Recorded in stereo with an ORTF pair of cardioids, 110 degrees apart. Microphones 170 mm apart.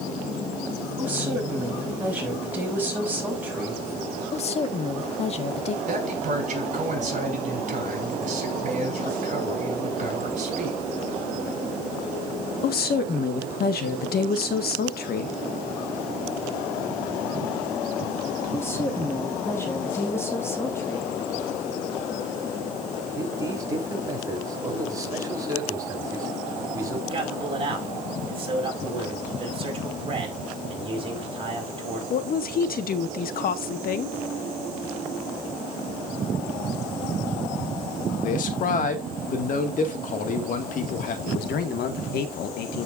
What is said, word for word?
Oh, certainly, the pleasure. The day was so sultry. Oh, certainly, the pleasure. The day... That departure coincided in time with the sick man's recovery of the power to speak. Oh, certainly, with pleasure. The day was so sultry. Oh, certainly, with pleasure. The day was so sultry. With these different methods, under the special circumstances, we shall... Got to pull it out. Sewed up the wound with a surgical thread and using to tie up a torn... What was he to do with these costly things? They ascribe the known difficulty one people have... It was during the month of April, eighteen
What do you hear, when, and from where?
1.0 s a woman speaking: 10° right, 7 m
4.3 s a woman speaking: 40° left, 1.5 m
5.8 s a man speaking: 45° right, 6 m
12.6 s a woman speaking: 70° left, 1.5 m
18.5 s a woman speaking: 15° left, 2.0 m
23.2 s a man speaking: 20° right, 4 m
27.1 s a man speaking: 30° right, 5 m
32.1 s a woman speaking: 60° left, 0.9 m
38.2 s a man speaking: 50° left, 2 m
41.2 s a man speaking: 70° left, 1.8 m